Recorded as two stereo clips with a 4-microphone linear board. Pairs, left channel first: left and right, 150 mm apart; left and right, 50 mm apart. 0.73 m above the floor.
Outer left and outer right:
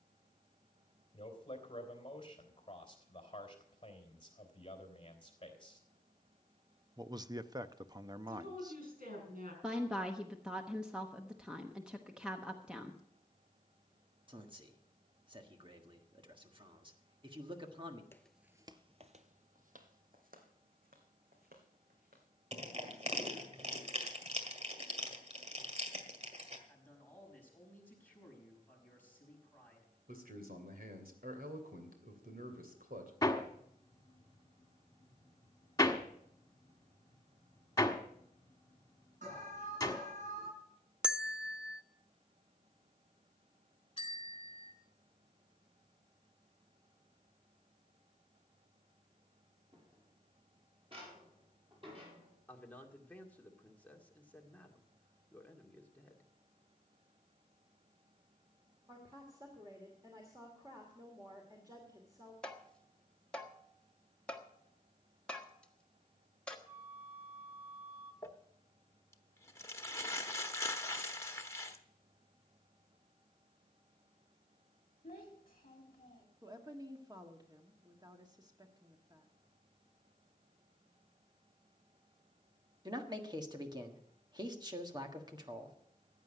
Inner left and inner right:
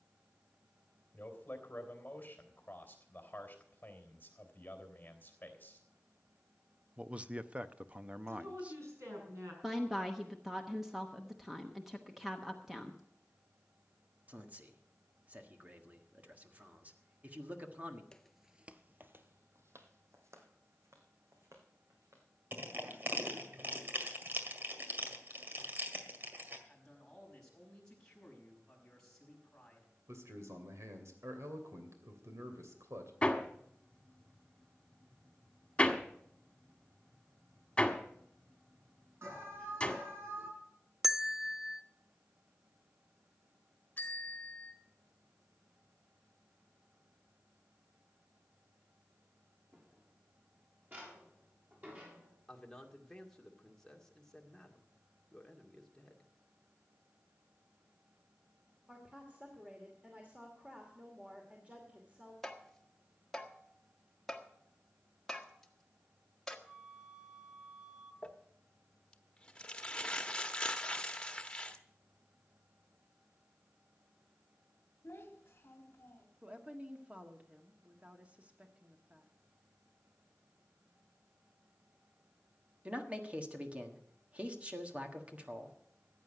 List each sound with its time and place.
1.1 s a man speaking: 35° left (ahead or behind), 3.5 m
7.0 s a man speaking: 25° right (ahead or behind), 0.5 m
8.3 s a woman speaking: 75° right (ahead or behind), 6 m
9.6 s a woman speaking: 5° right (ahead or behind), 1.0 m
14.3 s a man speaking: 35° right (ahead or behind), 1.5 m
18.1 s footsteps: 15° left (ahead or behind), 0.7 m; by 22.2 s 80° right, 4 m
22.5 s crushing: 45° right (ahead or behind), 1.9 m
26.7 s a man speaking: 10° left (ahead or behind), 5 m
30.1 s a man speaking: 75° right (ahead or behind), 2.5 m
33.2 s hammering: 20° left (ahead or behind), 1.5 m
39.2 s an alarm: 55° right (ahead or behind), 8 m
41.0 s a bell: 5° right (ahead or behind), 0.5 m
44.0 s a bell: 35° left (ahead or behind), 4 m
49.7 s footsteps: 35° right (ahead or behind), 5 m; by 52.4 s 40° right (ahead or behind), 7 m
52.5 s a man speaking: 10° left (ahead or behind), 2.0 m
58.9 s a woman speaking: 25° right (ahead or behind), 2.5 m
62.4 s tapping: 5° left (ahead or behind), 1.3 m
66.7 s a flute: 15° right (ahead or behind), 1.5 m
68.2 s crumpling: 20° left (ahead or behind), 1.0 m
75.0 s a child speaking: 40° left (ahead or behind), 1.9 m
76.4 s a woman speaking: 25° right (ahead or behind), 1.7 m
82.8 s a man speaking: 25° right (ahead or behind), 1.5 m